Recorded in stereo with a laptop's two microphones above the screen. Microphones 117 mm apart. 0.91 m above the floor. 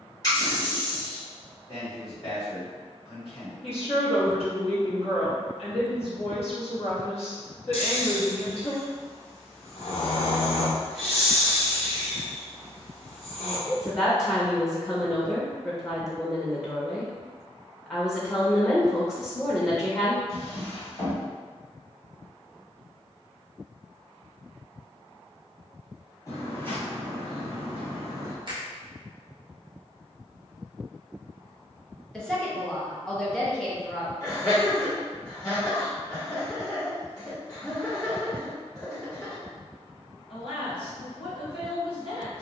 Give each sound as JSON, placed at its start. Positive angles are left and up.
{"t": 0.2, "sound": "a running tap", "side_deg": 35, "distance_m": 1.2}
{"t": 1.7, "sound": "a man speaking", "side_deg": 55, "distance_m": 1.4}
{"t": 3.6, "sound": "a woman speaking", "side_deg": 60, "distance_m": 1.0}
{"t": 7.7, "sound": "snoring", "side_deg": 60, "distance_m": 0.8}
{"t": 13.7, "sound": "a woman speaking", "side_deg": 20, "distance_m": 0.6}
{"t": 20.3, "sound": "a drawer", "side_deg": 50, "distance_m": 1.4}
{"t": 26.3, "sound": "footsteps", "side_deg": 30, "distance_m": 1.1}
{"t": 28.5, "sound": "a finger snap", "side_deg": -45, "distance_m": 0.7}
{"t": 32.1, "sound": "a woman speaking", "side_deg": 5, "distance_m": 0.6}
{"t": 34.2, "sound": "laughter", "side_deg": 30, "distance_m": 1.0}
{"t": 40.3, "sound": "a woman speaking", "side_deg": 50, "distance_m": 1.1}